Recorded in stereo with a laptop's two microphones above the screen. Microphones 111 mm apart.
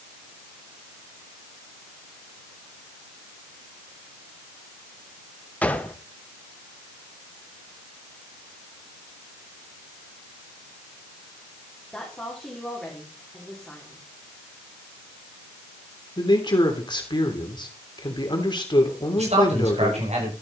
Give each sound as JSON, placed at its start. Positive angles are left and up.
{"t": 5.6, "sound": "a gunshot", "side_deg": 15, "distance_m": 1.4}
{"t": 11.9, "sound": "a woman speaking", "side_deg": 10, "distance_m": 3.0}
{"t": 16.2, "sound": "a man speaking", "side_deg": 40, "distance_m": 3.5}
{"t": 19.2, "sound": "a man speaking", "side_deg": -80, "distance_m": 5.5}